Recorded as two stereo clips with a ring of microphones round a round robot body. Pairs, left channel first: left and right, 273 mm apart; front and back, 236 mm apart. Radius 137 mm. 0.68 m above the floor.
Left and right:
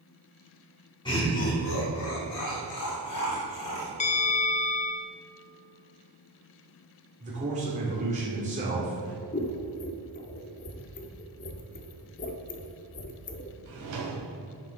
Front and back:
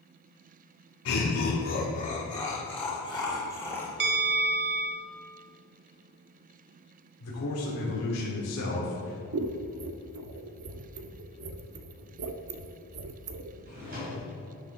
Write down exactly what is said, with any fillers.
The course of evolution itself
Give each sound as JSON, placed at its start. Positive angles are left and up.
{"t": 1.1, "sound": "laughter", "azimuth_deg": 15, "distance_m": 1.4}
{"t": 4.0, "sound": "a bell", "azimuth_deg": 150, "distance_m": 0.6}
{"t": 7.2, "sound": "a man speaking", "azimuth_deg": -25, "distance_m": 1.8}
{"t": 9.3, "sound": "scissors", "azimuth_deg": 150, "distance_m": 0.7}
{"t": 13.7, "sound": "a drawer", "azimuth_deg": -120, "distance_m": 2.5}